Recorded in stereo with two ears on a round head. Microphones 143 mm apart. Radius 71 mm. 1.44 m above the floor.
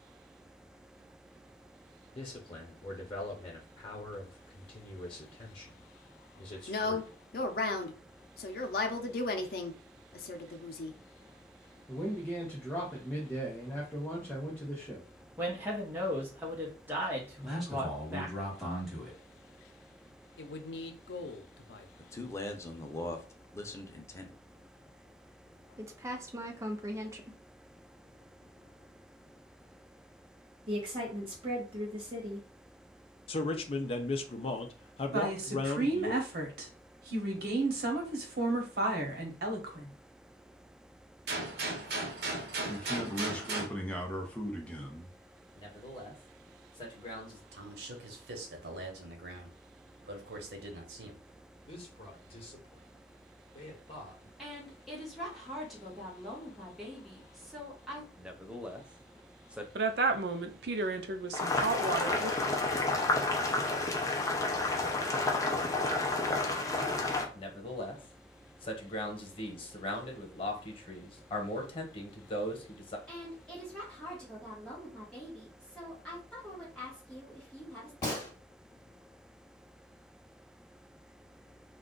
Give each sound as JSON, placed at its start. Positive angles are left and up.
{"t": 2.1, "sound": "a man speaking", "side_deg": 35, "distance_m": 0.7}
{"t": 6.7, "sound": "a woman speaking", "side_deg": 60, "distance_m": 0.5}
{"t": 11.9, "sound": "a man speaking", "side_deg": 10, "distance_m": 0.7}
{"t": 15.4, "sound": "a man speaking", "side_deg": -15, "distance_m": 1.1}
{"t": 17.4, "sound": "a man speaking", "side_deg": 0, "distance_m": 1.5}
{"t": 20.4, "sound": "a man speaking", "side_deg": 75, "distance_m": 0.6}
{"t": 22.0, "sound": "a man speaking", "side_deg": 15, "distance_m": 0.5}
{"t": 25.8, "sound": "a woman speaking", "side_deg": -20, "distance_m": 0.5}
{"t": 30.7, "sound": "a woman speaking", "side_deg": -35, "distance_m": 1.3}
{"t": 33.3, "sound": "a man speaking", "side_deg": 35, "distance_m": 0.5}
{"t": 35.1, "sound": "a woman speaking", "side_deg": -65, "distance_m": 1.0}
{"t": 41.3, "sound": "a gunshot", "side_deg": -70, "distance_m": 0.8}
{"t": 42.7, "sound": "a man speaking", "side_deg": 10, "distance_m": 0.7}
{"t": 45.5, "sound": "a man speaking", "side_deg": 30, "distance_m": 1.3}
{"t": 47.5, "sound": "a man speaking", "side_deg": -70, "distance_m": 0.9}
{"t": 51.6, "sound": "a man speaking", "side_deg": 35, "distance_m": 1.3}
{"t": 54.4, "sound": "a woman speaking", "side_deg": 0, "distance_m": 1.2}
{"t": 58.2, "sound": "a man speaking", "side_deg": -5, "distance_m": 0.5}
{"t": 59.8, "sound": "a woman speaking", "side_deg": -70, "distance_m": 0.6}
{"t": 61.3, "sound": "boiling", "side_deg": 20, "distance_m": 0.6}
{"t": 67.3, "sound": "a man speaking", "side_deg": 35, "distance_m": 0.8}
{"t": 73.1, "sound": "a woman speaking", "side_deg": 5, "distance_m": 1.2}
{"t": 78.0, "sound": "a gunshot", "side_deg": 25, "distance_m": 1.8}